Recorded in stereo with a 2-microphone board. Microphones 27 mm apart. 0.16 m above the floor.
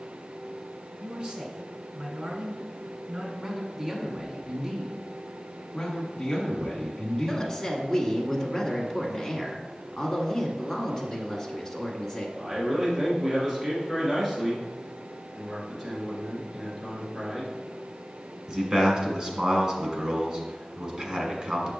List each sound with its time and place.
1.0 s a man speaking: 25° right (ahead or behind), 1.8 m
3.4 s a man speaking: centre (ahead or behind), 1.0 m
5.7 s a man speaking: 25° left (ahead or behind), 1.1 m
7.3 s a woman speaking: 25° left (ahead or behind), 1.2 m
12.4 s a man speaking: centre (ahead or behind), 2 m
18.5 s a man speaking: 20° right (ahead or behind), 1.6 m